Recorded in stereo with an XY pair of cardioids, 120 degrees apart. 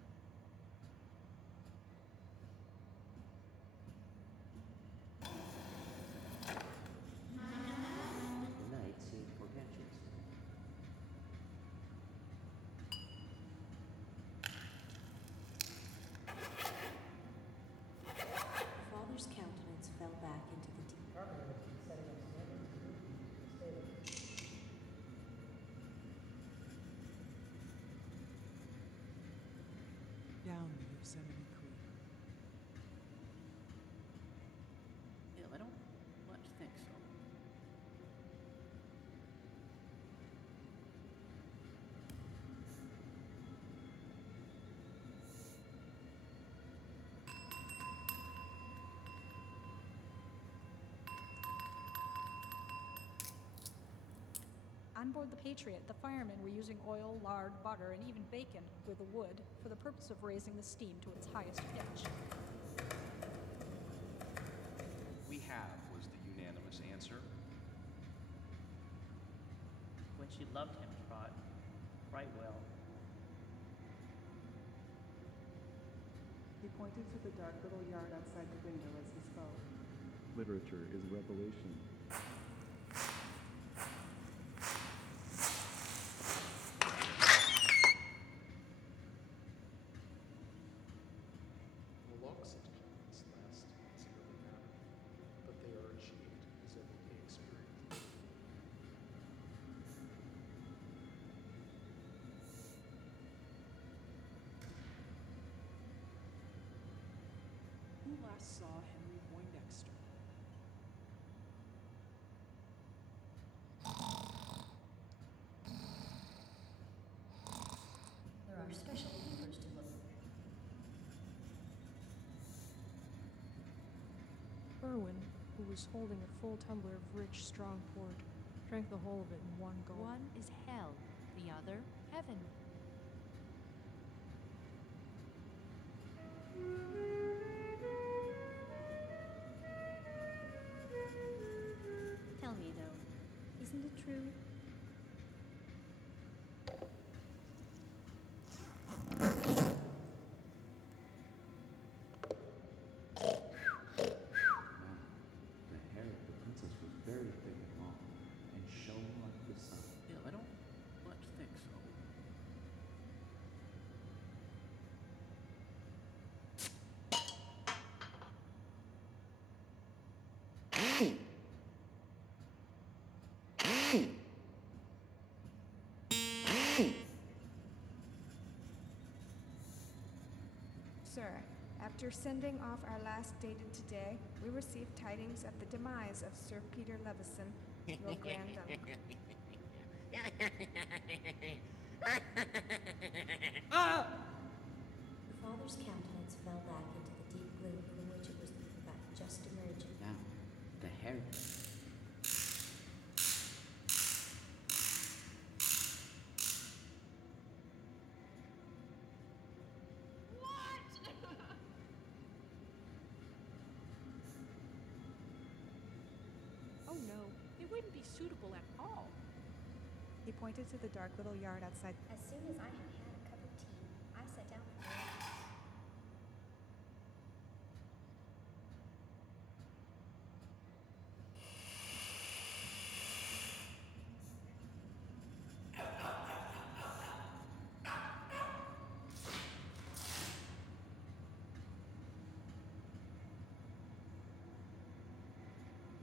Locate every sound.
5.2 s a drawer: 45° left, 2.5 m
7.1 s a cupboard door: 15° left, 7 m
8.6 s a man speaking: 55° right, 2 m
12.9 s a clink: 50° left, 3 m
14.4 s tearing paper: 50° right, 3 m
16.3 s a zipper: 15° left, 2.5 m
18.8 s a woman speaking: 40° left, 3.5 m
21.1 s a man speaking: 10° right, 4.5 m
24.0 s a camera shutter: straight ahead, 4.5 m
30.4 s a woman speaking: 25° right, 0.9 m
35.4 s a man speaking: 20° right, 2 m
42.1 s a thud: 5° left, 3 m
47.3 s a doorbell: 50° right, 3 m
53.2 s a crack: 5° left, 1.1 m
55.0 s a woman speaking: 70° left, 0.9 m
61.1 s typing on a keyboard: 55° left, 3.5 m
65.3 s a man speaking: 45° left, 2.5 m
70.2 s a man speaking: 25° left, 2.5 m
76.6 s a woman speaking: 25° left, 1.9 m
80.3 s a man speaking: 10° right, 0.7 m
82.1 s footsteps: 60° right, 4 m
86.8 s a door slam: 45° left, 0.5 m
92.1 s a man speaking: 65° left, 3 m
97.9 s a snare drum: 25° right, 1.6 m
104.6 s a gunshot: 55° right, 9.5 m
108.0 s a woman speaking: 45° right, 2 m
113.8 s snoring: 70° right, 0.5 m
118.5 s a woman speaking: 30° right, 5.5 m
124.8 s a woman speaking: 20° left, 0.7 m
129.9 s a woman speaking: 50° left, 0.6 m
136.2 s a flute: 20° right, 3 m
142.4 s a woman speaking: 15° left, 1.9 m
146.7 s a zipper: straight ahead, 1.3 m
153.2 s snoring: 50° left, 0.7 m
154.8 s a man speaking: 60° right, 2 m
160.1 s a man speaking: 15° left, 1.8 m
166.6 s a hiss: 30° left, 1.1 m
170.7 s a drill: 20° right, 0.6 m
176.1 s a guitar: 30° right, 0.7 m
181.1 s a woman speaking: 30° left, 1.6 m
187.9 s laughter: 25° left, 0.7 m
193.7 s a scream: 30° left, 1.3 m
195.3 s a woman speaking: 35° left, 5 m
200.0 s a man speaking: 25° left, 2.5 m
201.3 s a rattle: 40° right, 7.5 m
210.3 s laughter: 20° right, 2 m
216.9 s a woman speaking: 50° right, 0.6 m
220.3 s a woman speaking: 10° left, 0.7 m
222.1 s a woman speaking: straight ahead, 4.5 m
224.8 s dishes clattering: 5° left, 4.5 m
231.3 s a hiss: 35° left, 5 m
235.7 s a dog barking: straight ahead, 9 m
239.1 s tearing paper: 10° right, 9 m